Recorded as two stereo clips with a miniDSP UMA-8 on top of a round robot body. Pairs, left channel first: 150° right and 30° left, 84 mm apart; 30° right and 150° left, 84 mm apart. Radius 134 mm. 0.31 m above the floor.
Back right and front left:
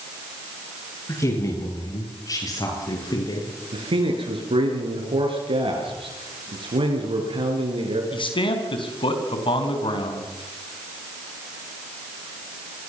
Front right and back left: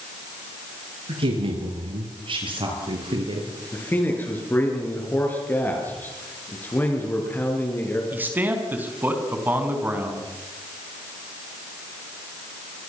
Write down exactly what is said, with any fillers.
"Forgive me, woman," she softly pleaded. The phoenix was breathing hoarse gasps. Its wings were pounding the air. He stamped his foot upon the ground.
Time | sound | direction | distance
1.1 | a woman speaking | 155° left | 8 m
3.7 | a man speaking | 40° left | 7.5 m
8.1 | a man speaking | 140° right | 5 m